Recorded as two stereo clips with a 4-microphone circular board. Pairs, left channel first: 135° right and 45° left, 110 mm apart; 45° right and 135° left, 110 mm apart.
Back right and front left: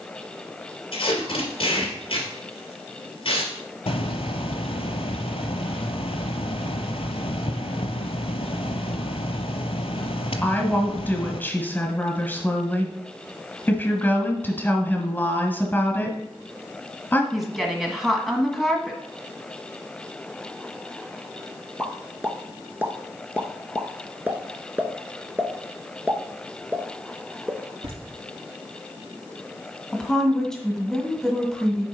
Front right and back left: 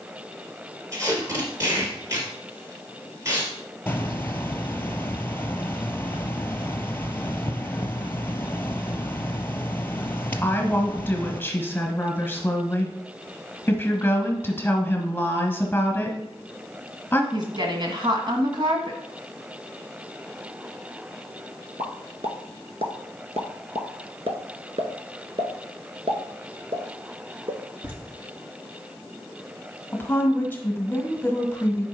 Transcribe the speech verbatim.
"I won't do it," she said rather slowly. "If you're going to tell him lies about it." Arthur's getting it hot on the carpet. Upon which, with very little pleading,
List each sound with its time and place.
0.9 s tape being pulled: 165° right, 2.5 m
3.9 s a hiss: 115° right, 0.8 m
10.4 s a woman speaking: 85° right, 1.3 m
17.3 s a woman speaking: 135° left, 1.6 m
21.8 s a pop: 120° left, 0.9 m
27.8 s laughter: 65° left, 3.5 m
29.9 s a woman speaking: 60° right, 1.4 m